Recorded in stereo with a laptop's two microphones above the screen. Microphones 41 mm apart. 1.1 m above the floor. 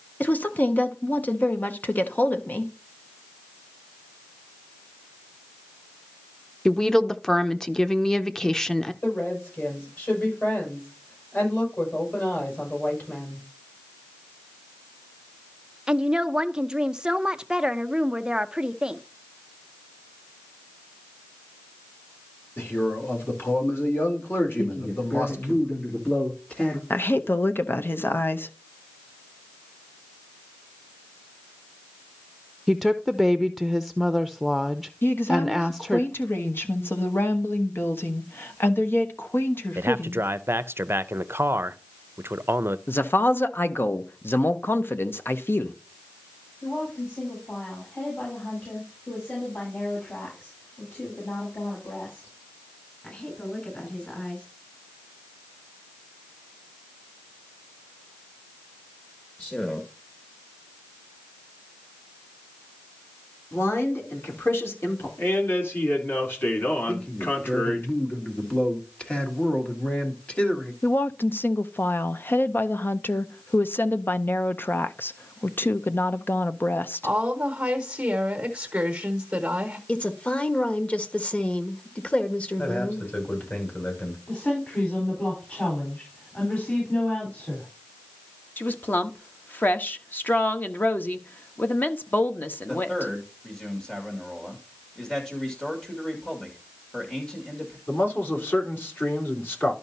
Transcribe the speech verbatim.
It was something that wanted very much to get hold of me. He wheedled the firm into giving me a vacation. The Redskins should be friends and look with open eyes on the white men. And you know one can dream so much better in a room where there are pretty things. The hero of the poem is a young clergyman of the mosque. Under the blow. I hate the look about his eyes. He took the baby to his mother's lodge he and asked her the quaint arrangements of the rambling building and their yet quainter They'd have to drive Baxter back in the car, which would almost... The farther I go, the more confidence I feel. We walked in single file, headed by the hunter, who ascended by narrow tracks, where two could not have gone abreast. I hate the look about his eyes. So... blind and capricious impulse. And as he had now stayed on, contrary to under the blow, Tad whirled and ran tithering. We walked in single file, headed by the hunter, who ascended by narrow tracks, where two could not have gone abreast. All the High Sierra excursions that I... It's a fine rhyme just the same, declared Mister Perhaps Bloom. It's a good thing to let him... The sentries on the bluff challenged, and received no answer. She was plump, fresh, strong, and rosy, with immense boldness and wit. The third, resumed Savonarola, is that you restore to the Republic her ancient independence. The muscles of certain streams and Scott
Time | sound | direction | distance
0.2 | a woman speaking | 45° left (ahead or behind) | 0.9 m
6.7 | a woman speaking | 15° left (ahead or behind) | 0.7 m
9.0 | a woman speaking | 50° left (ahead or behind) | 6 m
15.9 | a woman speaking | 20° right (ahead or behind) | 0.5 m
22.6 | a man speaking | 75° left (ahead or behind) | 3 m
24.6 | a man speaking | 40° left (ahead or behind) | 2 m
26.9 | a woman speaking | 65° left (ahead or behind) | 0.7 m
32.7 | a woman speaking | centre (ahead or behind) | 0.6 m
35.0 | a woman speaking | 65° left (ahead or behind) | 1.3 m
39.8 | a man speaking | 80° right | 0.5 m
42.9 | a man speaking | 65° left (ahead or behind) | 0.8 m
46.6 | a woman speaking | 60° left (ahead or behind) | 7 m
53.0 | a woman speaking | 35° left (ahead or behind) | 6 m
59.4 | a man speaking | 35° left (ahead or behind) | 1.5 m
63.5 | a man speaking | 85° left | 3.5 m
65.2 | a man speaking | 70° left (ahead or behind) | 3.5 m
66.9 | a man speaking | 30° left (ahead or behind) | 1.7 m
70.8 | a woman speaking | 60° left (ahead or behind) | 0.6 m
77.0 | a woman speaking | 30° right (ahead or behind) | 1.2 m
79.9 | a woman speaking | 35° left (ahead or behind) | 1.3 m
82.6 | a man speaking | 55° left (ahead or behind) | 6.5 m
84.3 | a woman speaking | 35° left (ahead or behind) | 4 m
88.6 | a woman speaking | 50° left (ahead or behind) | 1.1 m
92.7 | a man speaking | 30° left (ahead or behind) | 2 m
97.9 | a man speaking | 60° left (ahead or behind) | 3.5 m